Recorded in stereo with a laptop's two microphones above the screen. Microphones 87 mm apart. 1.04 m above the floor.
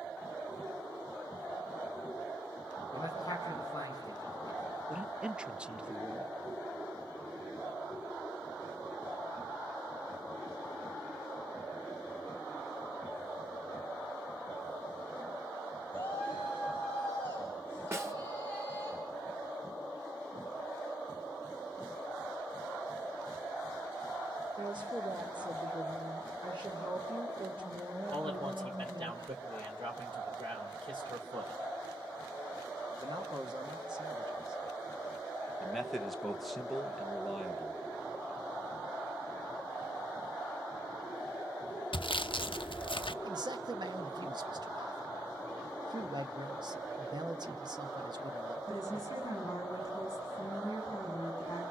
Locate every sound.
2.9 s a man speaking: 50° left (ahead or behind), 10 m
4.9 s a man speaking: 15° right (ahead or behind), 0.6 m
15.9 s a shout: 25° left (ahead or behind), 8 m
17.9 s a snare drum: 35° right (ahead or behind), 1.6 m
24.6 s a woman speaking: 80° right, 2.5 m
28.1 s a man speaking: 80° right, 4 m
33.0 s a man speaking: 60° right (ahead or behind), 2 m
35.6 s a man speaking: centre (ahead or behind), 1.1 m
41.9 s sawing: 85° left, 0.6 m
43.2 s a man speaking: 55° right (ahead or behind), 1.1 m
48.7 s a woman speaking: 45° left (ahead or behind), 9 m